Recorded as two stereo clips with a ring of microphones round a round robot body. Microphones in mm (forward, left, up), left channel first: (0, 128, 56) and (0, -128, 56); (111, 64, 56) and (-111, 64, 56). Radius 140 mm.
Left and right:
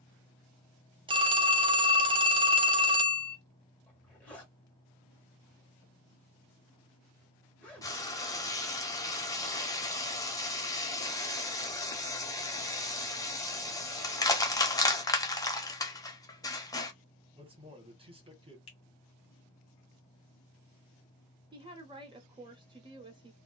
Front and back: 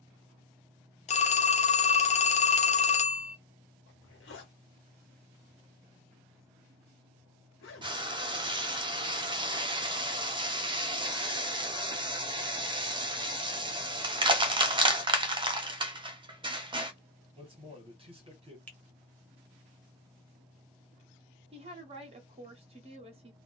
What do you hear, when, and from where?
1.1 s a phone ringing: 35° right, 0.6 m
3.9 s a zipper: 5° left, 1.4 m
7.8 s frying: 150° left, 0.8 m
14.0 s crushing: 150° left, 0.8 m
17.4 s a man speaking: 140° right, 1.4 m
18.7 s a finger snap: 85° left, 1.4 m
21.5 s a woman speaking: 145° right, 0.8 m